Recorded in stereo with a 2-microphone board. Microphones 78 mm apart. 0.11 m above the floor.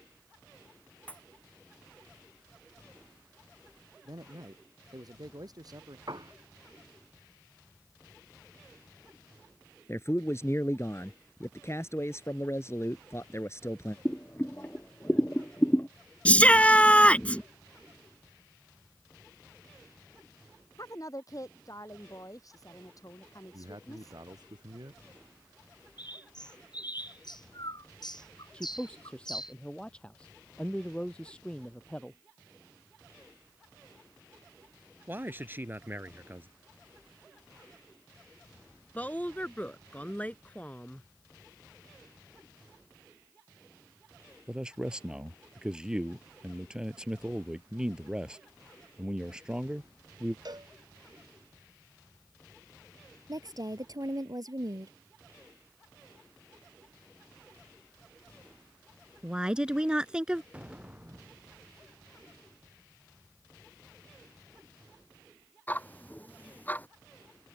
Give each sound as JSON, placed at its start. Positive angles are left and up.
{"t": 1.1, "sound": "a pop", "side_deg": 20}
{"t": 4.0, "sound": "a man speaking", "side_deg": -55}
{"t": 6.1, "sound": "a piano", "side_deg": -60}
{"t": 9.9, "sound": "a man speaking", "side_deg": 35}
{"t": 14.1, "sound": "boiling", "side_deg": 30}
{"t": 16.2, "sound": "a shout", "side_deg": 15}
{"t": 20.8, "sound": "a woman speaking", "side_deg": 45}
{"t": 23.5, "sound": "a man speaking", "side_deg": -60}
{"t": 26.0, "sound": "a bird", "side_deg": 60}
{"t": 28.5, "sound": "a man speaking", "side_deg": 10}
{"t": 35.1, "sound": "a man speaking", "side_deg": -25}
{"t": 39.0, "sound": "a woman speaking", "side_deg": 20}
{"t": 44.5, "sound": "a man speaking", "side_deg": -10}
{"t": 50.5, "sound": "a cowbell", "side_deg": -65}
{"t": 53.3, "sound": "a woman speaking", "side_deg": -50}
{"t": 59.2, "sound": "a woman speaking", "side_deg": -10}
{"t": 60.5, "sound": "an explosion", "side_deg": -20}
{"t": 65.7, "sound": "ticking", "side_deg": 20}